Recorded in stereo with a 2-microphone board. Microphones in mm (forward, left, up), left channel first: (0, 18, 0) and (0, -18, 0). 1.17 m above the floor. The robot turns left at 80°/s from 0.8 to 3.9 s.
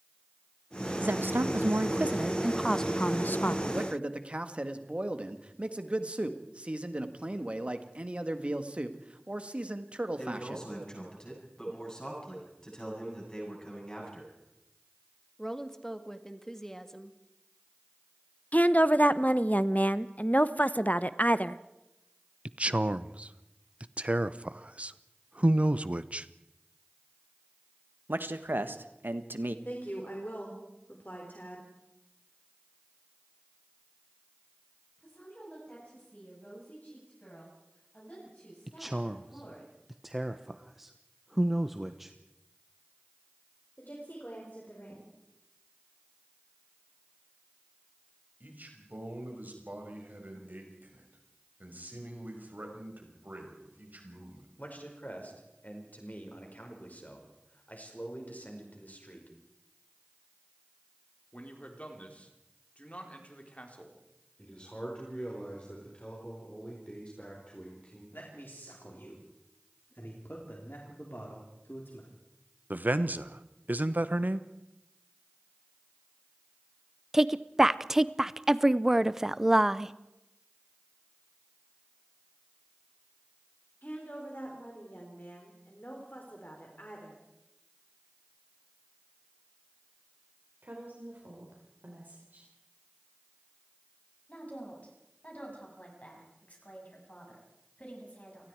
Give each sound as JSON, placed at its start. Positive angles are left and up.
{"t": 1.0, "sound": "a woman speaking", "azimuth_deg": -55, "distance_m": 1.1}
{"t": 3.6, "sound": "a man speaking", "side_deg": -55, "distance_m": 1.6}
{"t": 10.2, "sound": "a man speaking", "side_deg": 20, "distance_m": 9.0}
{"t": 15.4, "sound": "a woman speaking", "side_deg": 15, "distance_m": 1.7}
{"t": 18.5, "sound": "a woman speaking", "side_deg": 50, "distance_m": 0.7}
{"t": 22.4, "sound": "a man speaking", "side_deg": -35, "distance_m": 0.8}
{"t": 28.1, "sound": "a man speaking", "side_deg": -70, "distance_m": 1.6}
{"t": 29.6, "sound": "a woman speaking", "side_deg": 60, "distance_m": 4.0}
{"t": 35.0, "sound": "a woman speaking", "side_deg": 45, "distance_m": 9.5}
{"t": 38.7, "sound": "a man speaking", "side_deg": -5, "distance_m": 1.0}
{"t": 43.8, "sound": "a woman speaking", "side_deg": 55, "distance_m": 4.5}
{"t": 48.4, "sound": "a man speaking", "side_deg": -55, "distance_m": 5.5}
{"t": 54.6, "sound": "a man speaking", "side_deg": 50, "distance_m": 5.5}
{"t": 61.3, "sound": "a man speaking", "side_deg": 40, "distance_m": 4.0}
{"t": 64.4, "sound": "a man speaking", "side_deg": 30, "distance_m": 4.5}
{"t": 68.1, "sound": "a man speaking", "side_deg": 75, "distance_m": 4.0}
{"t": 72.7, "sound": "a man speaking", "side_deg": -55, "distance_m": 1.1}
{"t": 77.1, "sound": "a woman speaking", "side_deg": -10, "distance_m": 0.7}
{"t": 83.8, "sound": "a woman speaking", "side_deg": 60, "distance_m": 4.0}
{"t": 90.6, "sound": "a woman speaking", "side_deg": -65, "distance_m": 3.5}
{"t": 94.3, "sound": "a woman speaking", "side_deg": 45, "distance_m": 7.0}